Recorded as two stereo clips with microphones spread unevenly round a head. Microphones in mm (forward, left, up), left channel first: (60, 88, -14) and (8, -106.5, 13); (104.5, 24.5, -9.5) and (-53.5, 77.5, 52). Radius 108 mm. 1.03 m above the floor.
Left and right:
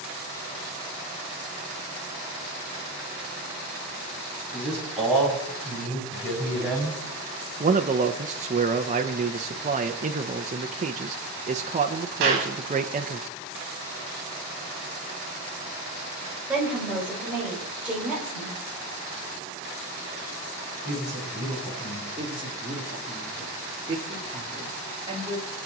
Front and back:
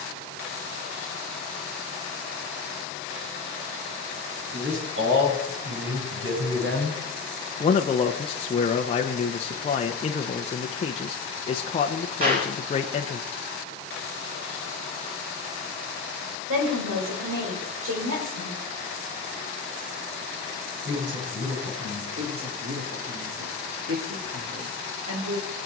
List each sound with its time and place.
4.5 s a man speaking: 170° left, 9 m; by 7.0 s 160° left, 8 m
7.6 s a man speaking: 50° right, 0.9 m
12.2 s a clap: 150° right, 7 m
16.5 s a woman speaking: 170° left, 5 m
20.9 s a woman speaking: 170° left, 9 m
22.2 s a woman speaking: 175° right, 3 m